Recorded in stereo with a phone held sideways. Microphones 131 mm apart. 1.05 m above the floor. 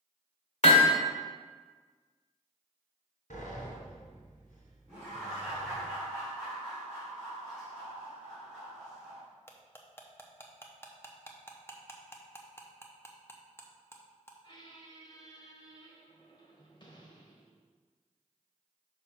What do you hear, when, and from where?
0.6 s hammering: 65° left (ahead or behind), 1.4 m
3.3 s a sliding door: 90° left, 3 m
4.9 s laughter: 5° left (ahead or behind), 3.5 m
9.5 s cutlery clinking: 20° left (ahead or behind), 0.9 m
14.4 s a squeak: 35° left (ahead or behind), 1.2 m